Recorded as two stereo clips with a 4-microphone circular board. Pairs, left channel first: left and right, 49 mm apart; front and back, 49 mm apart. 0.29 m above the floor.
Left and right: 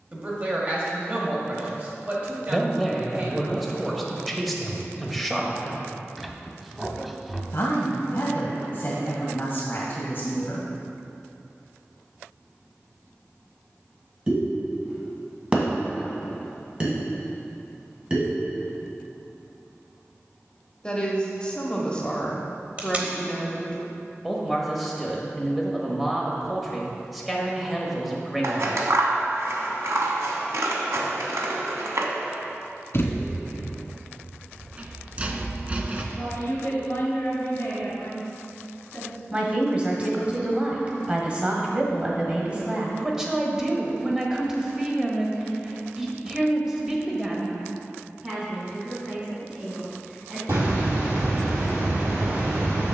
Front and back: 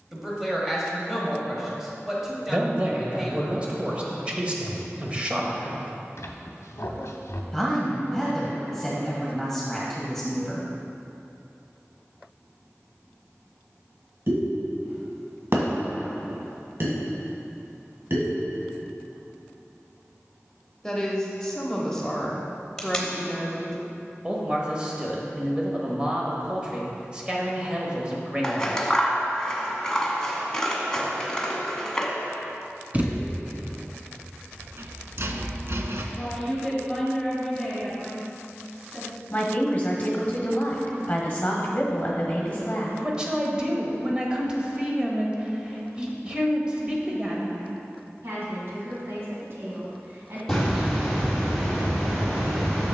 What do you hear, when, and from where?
0.1 s a man speaking: 100° right, 1.5 m
2.5 s a man speaking: 175° right, 0.9 m
6.2 s a squeak: 5° right, 0.5 m
7.5 s a woman speaking: 80° left, 1.8 m
14.3 s a pop: 155° right, 1.7 m
20.8 s a woman speaking: 60° left, 0.9 m
22.8 s tape being pulled: 65° right, 1.0 m
24.2 s a man speaking: 170° right, 0.9 m
28.4 s scissors: 75° right, 0.8 m
32.9 s a thud: 120° left, 1.1 m
34.5 s a rattle: 150° right, 0.5 m
36.1 s a woman speaking: 85° left, 2 m
39.3 s a woman speaking: 35° right, 1.4 m
43.0 s a woman speaking: 145° right, 0.9 m
48.2 s a woman speaking: 160° right, 2.5 m
50.5 s a hiss: 85° right, 2 m